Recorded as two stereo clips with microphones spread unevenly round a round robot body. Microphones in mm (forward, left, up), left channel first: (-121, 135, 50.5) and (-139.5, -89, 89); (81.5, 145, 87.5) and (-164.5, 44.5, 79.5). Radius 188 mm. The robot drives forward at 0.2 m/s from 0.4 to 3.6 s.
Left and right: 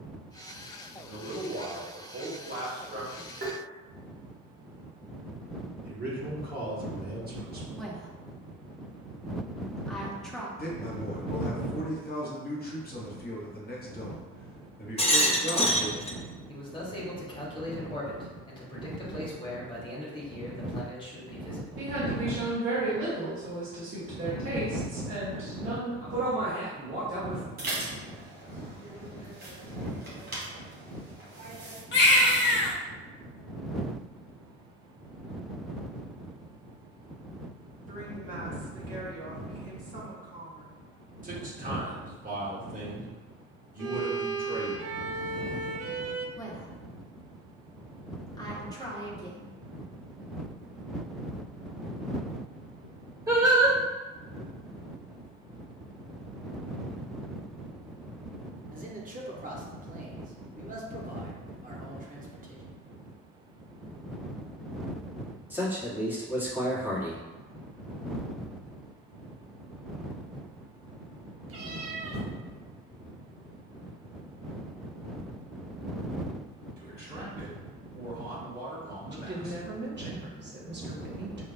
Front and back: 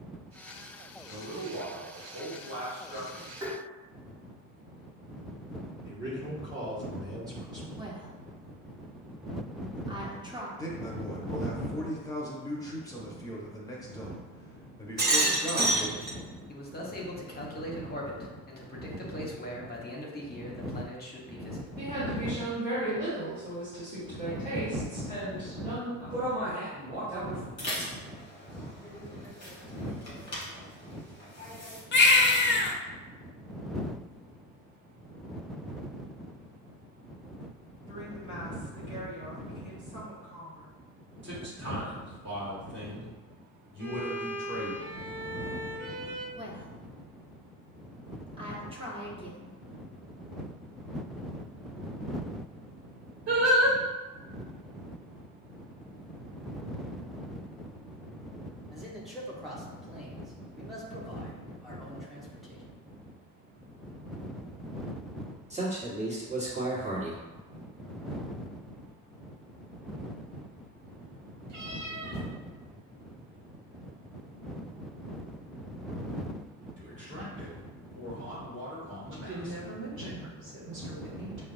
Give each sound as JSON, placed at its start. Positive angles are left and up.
{"t": 1.1, "sound": "a man speaking", "azimuth_deg": -105, "distance_m": 1.7}
{"t": 3.4, "sound": "tapping", "azimuth_deg": -80, "distance_m": 1.3}
{"t": 5.8, "sound": "a man speaking", "azimuth_deg": -100, "distance_m": 1.2}
{"t": 7.8, "sound": "a woman speaking", "azimuth_deg": 150, "distance_m": 1.0}
{"t": 10.6, "sound": "a man speaking", "azimuth_deg": 100, "distance_m": 1.2}
{"t": 15.0, "sound": "a rattle", "azimuth_deg": 150, "distance_m": 0.9}
{"t": 16.5, "sound": "a man speaking", "azimuth_deg": 50, "distance_m": 0.9}
{"t": 21.8, "sound": "a woman speaking", "azimuth_deg": -105, "distance_m": 1.7}
{"t": 26.0, "sound": "a man speaking", "azimuth_deg": -95, "distance_m": 1.6}
{"t": 27.6, "sound": "dishes clattering", "azimuth_deg": -45, "distance_m": 0.8}
{"t": 31.9, "sound": "a baby crying", "azimuth_deg": 70, "distance_m": 0.6}
{"t": 37.9, "sound": "a woman speaking", "azimuth_deg": -100, "distance_m": 1.8}
{"t": 41.2, "sound": "a man speaking", "azimuth_deg": -145, "distance_m": 1.6}
{"t": 43.8, "sound": "a violin", "azimuth_deg": -110, "distance_m": 0.5}
{"t": 46.4, "sound": "a woman speaking", "azimuth_deg": 140, "distance_m": 1.2}
{"t": 53.3, "sound": "singing", "azimuth_deg": -175, "distance_m": 1.3}
{"t": 58.7, "sound": "a man speaking", "azimuth_deg": -75, "distance_m": 0.8}
{"t": 65.5, "sound": "a man speaking", "azimuth_deg": 175, "distance_m": 1.5}
{"t": 71.5, "sound": "a cat meowing", "azimuth_deg": -125, "distance_m": 0.7}
{"t": 76.8, "sound": "a man speaking", "azimuth_deg": -135, "distance_m": 2.0}
{"t": 79.1, "sound": "a woman speaking", "azimuth_deg": -135, "distance_m": 1.2}